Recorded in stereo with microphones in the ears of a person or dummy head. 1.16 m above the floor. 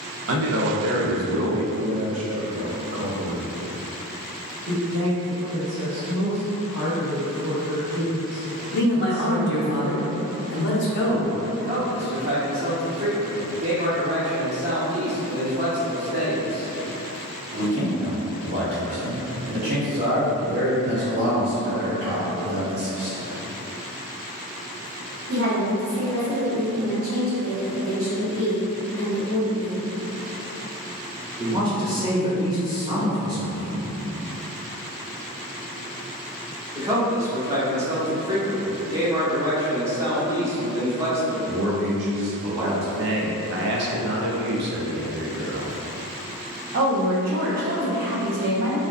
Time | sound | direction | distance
0.3 | a man speaking | 70° right (ahead or behind) | 0.6 m
1.7 | a man speaking | 40° right (ahead or behind) | 0.6 m
4.7 | a woman speaking | 60° right (ahead or behind) | 1.4 m
8.7 | a man speaking | 55° left (ahead or behind) | 0.6 m
11.6 | a man speaking | 25° right (ahead or behind) | 0.7 m
17.5 | a man speaking | 40° right (ahead or behind) | 1.0 m
20.8 | a man speaking | 60° right (ahead or behind) | 1.6 m
25.3 | a woman speaking | 75° right (ahead or behind) | 1.6 m
31.4 | a woman speaking | 25° right (ahead or behind) | 1.1 m
36.8 | a man speaking | 15° right (ahead or behind) | 0.8 m
41.5 | a man speaking | 60° right (ahead or behind) | 1.2 m
43.0 | a man speaking | 60° right (ahead or behind) | 0.6 m
46.7 | a woman speaking | 45° right (ahead or behind) | 0.7 m